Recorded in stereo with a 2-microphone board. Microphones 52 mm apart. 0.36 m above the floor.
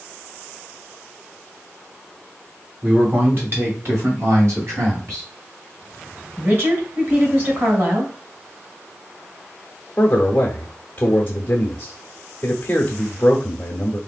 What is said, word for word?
We were going to take different lines of tramps. Richard, repeated Mister Carlyle. Further away, towards the dimness, it appeared to be broken by a number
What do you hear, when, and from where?
2.8 s a man speaking: 40° right (ahead or behind), 1.6 m; by 5.3 s 65° right (ahead or behind), 3 m
6.4 s a woman speaking: 45° right (ahead or behind), 2.0 m
10.0 s a man speaking: 25° left (ahead or behind), 1.0 m